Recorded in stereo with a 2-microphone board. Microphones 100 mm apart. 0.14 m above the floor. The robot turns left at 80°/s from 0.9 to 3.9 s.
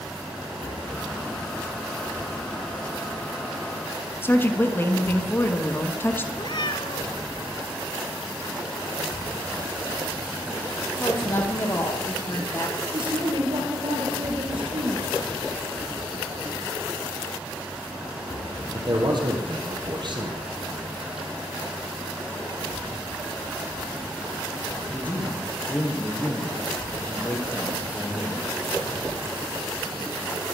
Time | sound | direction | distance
4.2 | a woman speaking | 25° left (ahead or behind) | 1.5 m
6.3 | a cat meowing | 55° left (ahead or behind) | 1.1 m
11.0 | a woman speaking | 25° left (ahead or behind) | 4 m
12.9 | a woman speaking | 60° right (ahead or behind) | 3.5 m
18.7 | a man speaking | 50° right (ahead or behind) | 3 m
24.9 | a man speaking | 15° left (ahead or behind) | 4.5 m